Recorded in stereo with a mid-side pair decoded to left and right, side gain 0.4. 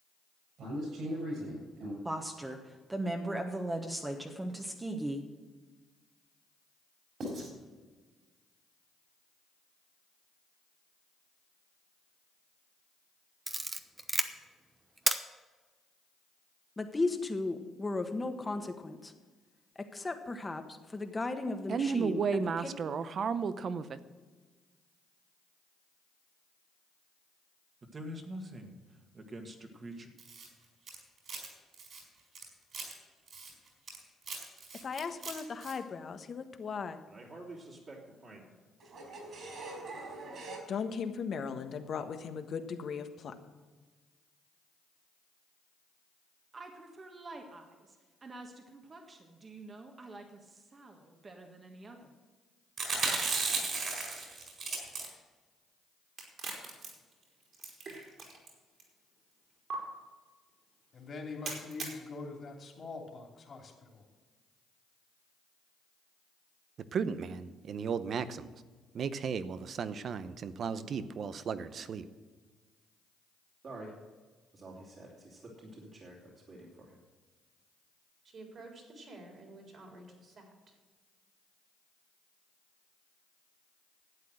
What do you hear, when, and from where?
0.6 s a man speaking: 70° right, 7.5 m
2.0 s a woman speaking: 20° right, 1.3 m
7.2 s writing: 65° right, 4 m
13.5 s a camera shutter: 25° right, 1.0 m
16.8 s a woman speaking: 15° left, 1.5 m
21.7 s a woman speaking: 60° right, 0.7 m
27.8 s a man speaking: 45° right, 1.9 m
30.2 s a camera shutter: 65° right, 4.5 m
34.7 s a woman speaking: 45° left, 1.1 m
37.1 s a man speaking: 55° right, 3 m
38.8 s a squeak: 60° right, 4.5 m
40.7 s a woman speaking: 55° left, 1.3 m
46.5 s a woman speaking: 40° right, 1.5 m
52.8 s chewing: 60° right, 4.5 m
56.2 s a crack: 65° right, 4 m
60.9 s a man speaking: 40° left, 3 m
66.8 s a man speaking: 65° right, 0.7 m
73.6 s a man speaking: 60° right, 3 m
78.2 s a woman speaking: 60° right, 4 m